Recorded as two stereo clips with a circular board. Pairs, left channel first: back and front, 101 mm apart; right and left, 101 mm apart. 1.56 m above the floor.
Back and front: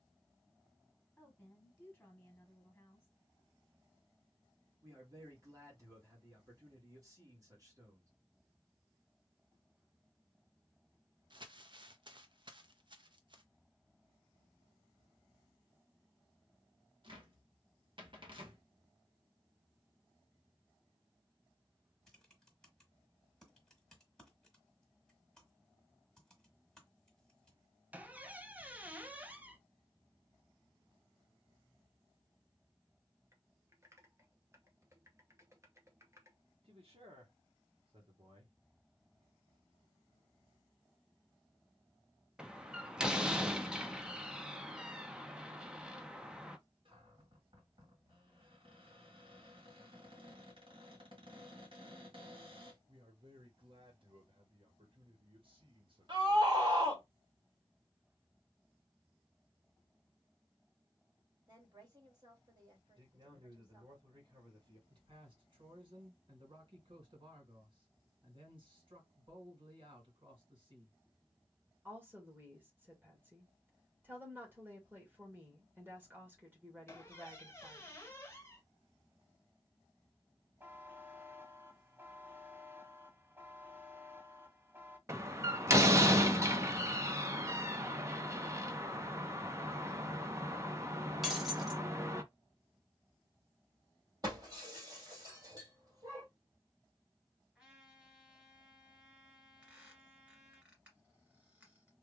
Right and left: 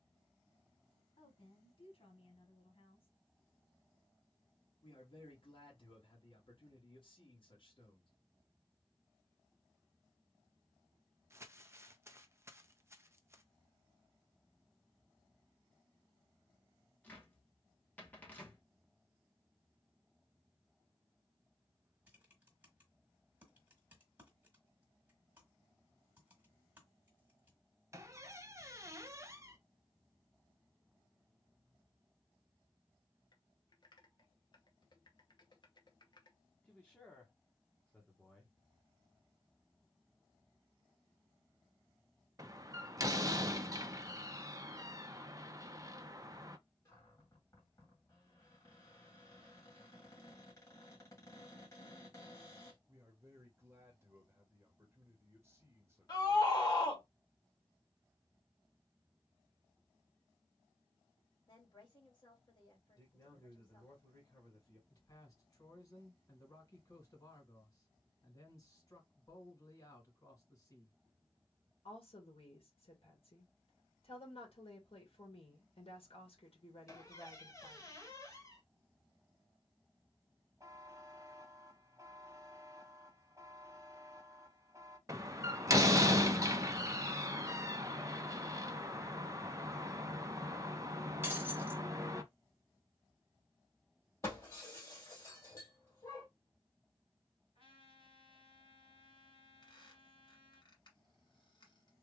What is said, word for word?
Oh, Ben, do draw me another little house. We are very glad to have had the opportunity of seeing such stones. To be sure, said the boy. We are very glad to have had the opportunity of seeing such... Oh! Then, bracing himself for the effort, Dick now knew that the North would recover the field. It passed Troezen and the rocky coast of Argos, and then struck boldly out across the sea. Also, Louise, said Patsy, tell them not to lay a plate for me, and ask Oscar to be ready with the wagon fire.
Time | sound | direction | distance
1.2 | a woman speaking | 100° right | 1.2 m
4.8 | a man speaking | 55° right | 1.8 m
11.3 | crumpling | 30° left | 0.6 m
17.0 | a cupboard door | 20° right | 1.1 m
22.1 | typing on a keyboard | 100° left | 1.4 m
27.9 | a squeak | 65° left | 0.6 m
33.3 | typing on a keyboard | 55° right | 0.9 m
36.6 | a man speaking | 15° right | 1.1 m
42.4 | a door slam | 75° left | 0.6 m
46.9 | a cupboard door | 35° right | 2 m
52.9 | a man speaking | 25° left | 1.1 m
56.1 | a scream | 40° right | 2 m
61.5 | a woman speaking | 50° right | 2.5 m
63.0 | a man speaking | 40° right | 1.9 m
64.9 | a man speaking | 35° right | 2.5 m
71.8 | a woman speaking | 70° right | 1.8 m
76.9 | a squeak | 130° right | 1.0 m
80.6 | a buzzer | 55° left | 0.7 m
85.1 | a door slam | 50° left | 0.6 m
91.2 | breaking glass | 85° left | 1.0 m
94.2 | breaking glass | 40° right | 2.5 m
97.5 | a trumpet | 80° right | 2.5 m
99.6 | a squeak | 75° right | 2 m